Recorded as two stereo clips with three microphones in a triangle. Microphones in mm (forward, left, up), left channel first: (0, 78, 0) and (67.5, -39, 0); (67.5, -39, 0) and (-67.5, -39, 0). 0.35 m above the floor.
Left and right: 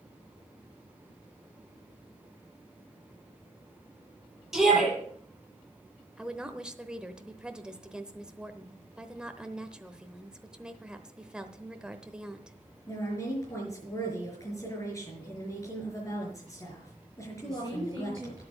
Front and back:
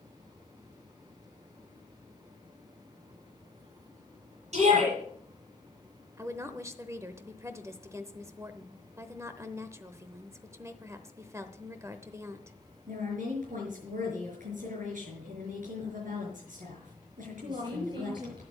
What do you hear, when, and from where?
4.5 s a shout: 145° right, 8.5 m
6.2 s a woman speaking: 135° right, 0.9 m
12.9 s a woman speaking: 175° right, 5 m
17.5 s a woman speaking: 130° right, 5.5 m